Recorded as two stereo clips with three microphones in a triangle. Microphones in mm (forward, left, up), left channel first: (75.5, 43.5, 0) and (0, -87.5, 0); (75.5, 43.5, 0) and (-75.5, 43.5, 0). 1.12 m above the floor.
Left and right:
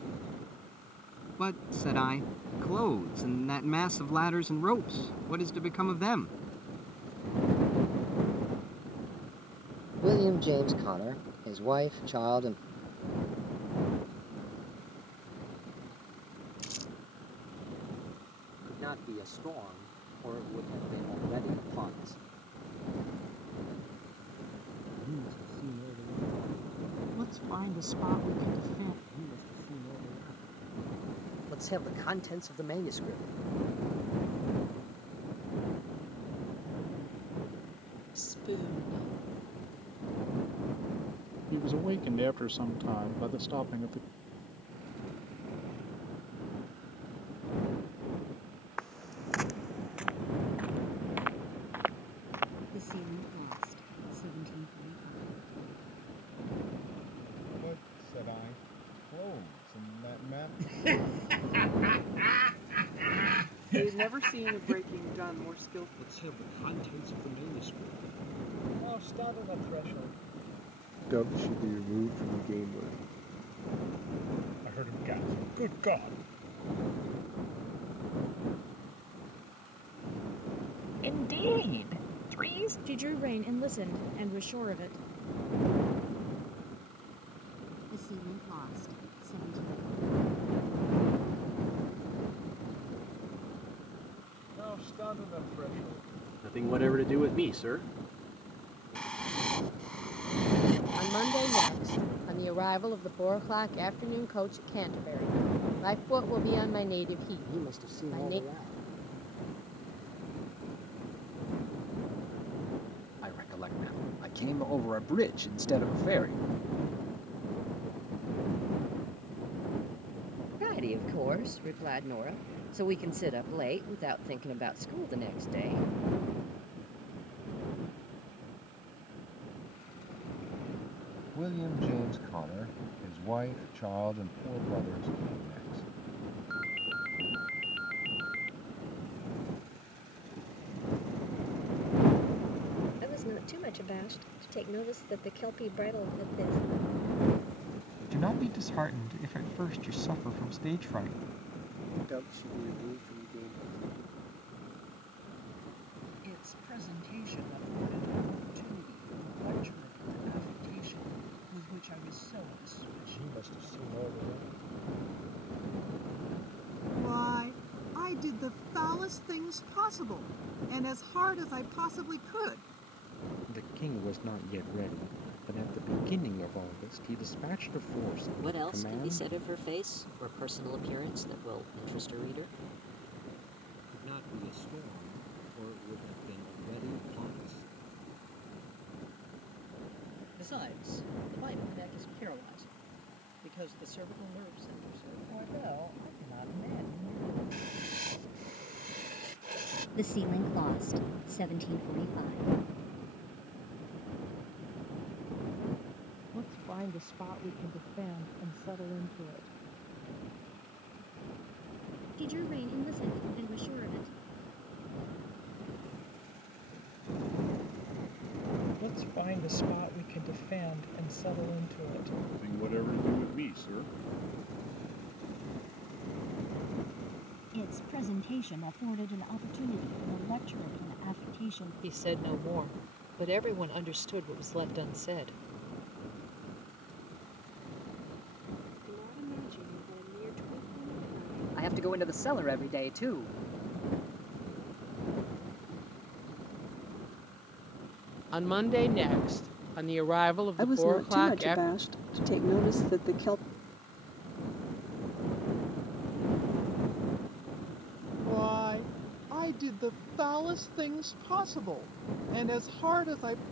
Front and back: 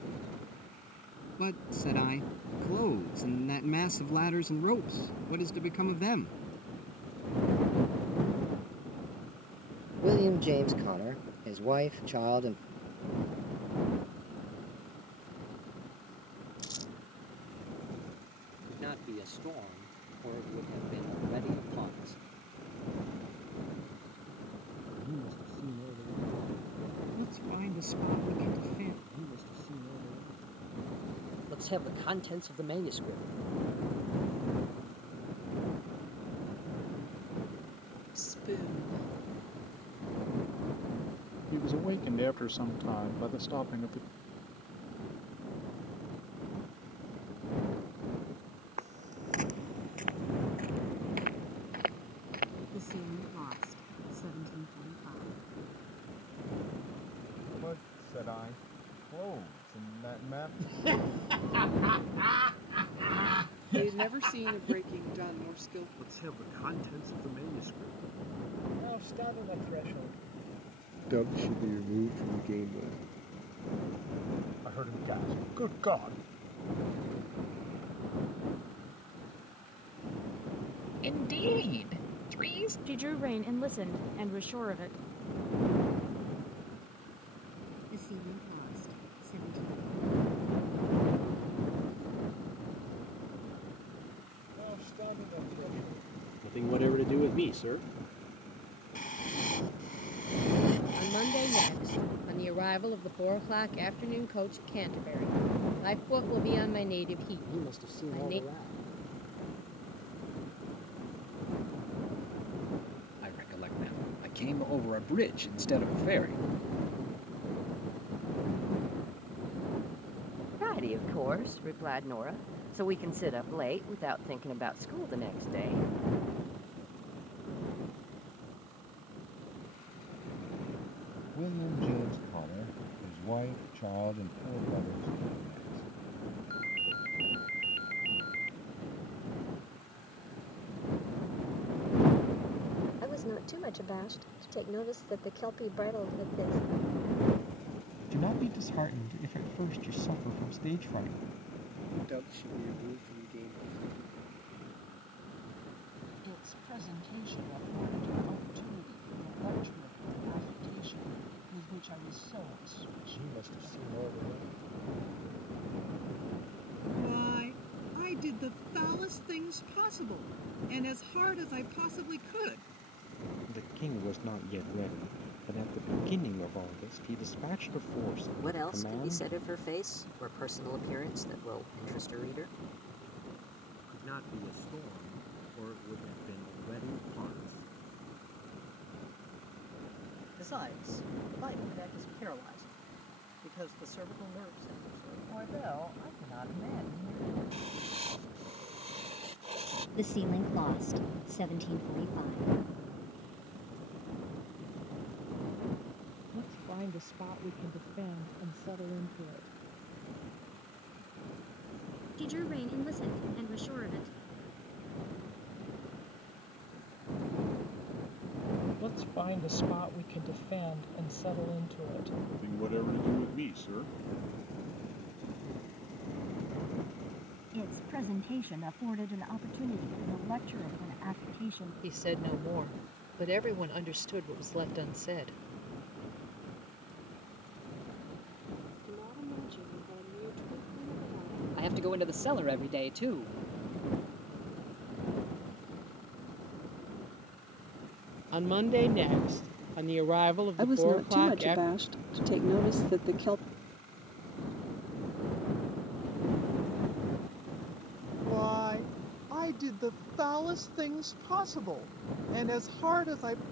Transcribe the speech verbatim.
But, said I, clothes and that mass of ladders and ropes, what is to become of them? William James Connor, his wife, child, and... Could not be a storm, or it would have been already upon us. He must have seen all the way. Let's find a spot we can defend. He must have seen all the way. Let's have the contents of the manuscript. Spoon. He was awakened after some time by the stopping of the... The Sailor Lost, seventeen forty-five. But, said I, clothes and that map... They had never seen a breaking gun more skillful. Let's have the contents of the manuscript. Now start on the threshold. Doves should be removed from the gameway. I heard him gasp. Good God! Indeed! Trees? She drew rein and listened, and was sure of it. The Seaman Lost, seventeen. Now stand on that threshold. Nothing whatever to do with me, sir. On Monday next, on the arrival of the four o'clock afternoon coach at Canterbury, my foot will be on my native heath. You must have seen all that. I recollect now. I came over a bridge instead of a ferry. Friday, of course, replied Nora, so we can sit up late without thinking about school the next day. William James Connor, his wife, child, and four brothers came next. I was not too much abashed to take notice that the Kelpie bridled with this. Do not be disheartened if at first you suffer from stage fright. Doves should be removed from the game. Its presentation afforded an opportunity for the pleasure of affectation with which I was so assuaged. She must have seen all the way. Why, I did the foulest things possible, and as hard as I possibly could. The king was not yet ready, but at the beginning of August he dispatched a force. What else can be said of her face or personal appearance that will interest a reader? Could not be a storm, or it would have been already upon us. Besides, the vital neck is paralyzed, because the cervical nerve centers are... Why, well, I cannot imagine. The Sea Link Lost, seventeen forty-five. Let's find a spot we can defend and settle into it. He drew rein and listened, and was sure of it. Let's find a spot we can defend and settle into it. Nothing whatever to do with me, sir. Its presentation afforded an opportunity for the lecture upon affectation. He said no more, but everyone understood what was left unsaid. Do not imagine that a mere twinkling of an eye. I have to go into the cellar every day, too. On Monday next, on the arrival of the four o'clock... I was not too much abashed to take notice that the kelp... Why, I did the foulest things possible, and as hard as I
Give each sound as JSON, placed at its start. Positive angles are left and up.
{"t": 1.4, "sound": "a man speaking", "azimuth_deg": -20}
{"t": 10.0, "sound": "a man speaking", "azimuth_deg": -175}
{"t": 16.6, "sound": "crumpling", "azimuth_deg": 60}
{"t": 18.6, "sound": "a man speaking", "azimuth_deg": 175}
{"t": 24.9, "sound": "a man speaking", "azimuth_deg": -135}
{"t": 27.2, "sound": "a woman speaking", "azimuth_deg": 175}
{"t": 29.0, "sound": "a man speaking", "azimuth_deg": 135}
{"t": 31.5, "sound": "a man speaking", "azimuth_deg": 125}
{"t": 38.1, "sound": "a woman speaking", "azimuth_deg": 10}
{"t": 41.5, "sound": "a man speaking", "azimuth_deg": -60}
{"t": 48.8, "sound": "footsteps", "azimuth_deg": 145}
{"t": 52.7, "sound": "a woman speaking", "azimuth_deg": -110}
{"t": 57.6, "sound": "a man speaking", "azimuth_deg": 70}
{"t": 60.6, "sound": "laughter", "azimuth_deg": -125}
{"t": 63.8, "sound": "a woman speaking", "azimuth_deg": 165}
{"t": 66.0, "sound": "a man speaking", "azimuth_deg": 105}
{"t": 68.8, "sound": "a man speaking", "azimuth_deg": -155}
{"t": 71.1, "sound": "a man speaking", "azimuth_deg": 170}
{"t": 74.7, "sound": "a man speaking", "azimuth_deg": -120}
{"t": 81.0, "sound": "a woman speaking", "azimuth_deg": -15}
{"t": 82.9, "sound": "a woman speaking", "azimuth_deg": -100}
{"t": 87.9, "sound": "a woman speaking", "azimuth_deg": 175}
{"t": 94.5, "sound": "a man speaking", "azimuth_deg": 155}
{"t": 96.4, "sound": "a man speaking", "azimuth_deg": -35}
{"t": 99.0, "sound": "writing", "azimuth_deg": -25}
{"t": 101.0, "sound": "a woman speaking", "azimuth_deg": -5}
{"t": 107.4, "sound": "a man speaking", "azimuth_deg": -60}
{"t": 113.2, "sound": "a man speaking", "azimuth_deg": -5}
{"t": 120.6, "sound": "a woman speaking", "azimuth_deg": -105}
{"t": 131.3, "sound": "a man speaking", "azimuth_deg": -30}
{"t": 136.5, "sound": "a ringtone", "azimuth_deg": 155}
{"t": 143.0, "sound": "a woman speaking", "azimuth_deg": 65}
{"t": 148.1, "sound": "a man speaking", "azimuth_deg": -30}
{"t": 152.1, "sound": "a man speaking", "azimuth_deg": 170}
{"t": 156.2, "sound": "a woman speaking", "azimuth_deg": -125}
{"t": 163.1, "sound": "a man speaking", "azimuth_deg": -155}
{"t": 167.0, "sound": "a woman speaking", "azimuth_deg": 170}
{"t": 173.5, "sound": "a man speaking", "azimuth_deg": 40}
{"t": 178.4, "sound": "a man speaking", "azimuth_deg": -70}
{"t": 183.9, "sound": "a man speaking", "azimuth_deg": -75}
{"t": 190.4, "sound": "a man speaking", "azimuth_deg": -110}
{"t": 195.3, "sound": "a woman speaking", "azimuth_deg": -100}
{"t": 197.5, "sound": "writing", "azimuth_deg": -135}
{"t": 200.0, "sound": "a woman speaking", "azimuth_deg": 40}
{"t": 206.3, "sound": "a woman speaking", "azimuth_deg": 160}
{"t": 212.2, "sound": "a woman speaking", "azimuth_deg": -90}
{"t": 218.8, "sound": "a woman speaking", "azimuth_deg": 50}
{"t": 222.3, "sound": "a man speaking", "azimuth_deg": 45}
{"t": 227.5, "sound": "a woman speaking", "azimuth_deg": 100}
{"t": 231.8, "sound": "a woman speaking", "azimuth_deg": -155}
{"t": 238.8, "sound": "a woman speaking", "azimuth_deg": -130}
{"t": 241.6, "sound": "a man speaking", "azimuth_deg": 130}
{"t": 248.3, "sound": "a woman speaking", "azimuth_deg": 150}
{"t": 250.6, "sound": "a woman speaking", "azimuth_deg": 125}
{"t": 258.2, "sound": "a woman speaking", "azimuth_deg": -145}